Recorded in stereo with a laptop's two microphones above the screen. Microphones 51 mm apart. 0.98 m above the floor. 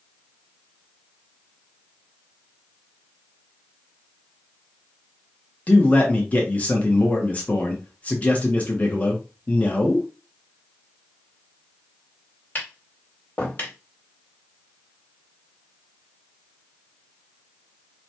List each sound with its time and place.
5.7 s a man speaking: 30° left (ahead or behind), 0.8 m
12.6 s tapping: 35° left (ahead or behind), 1.6 m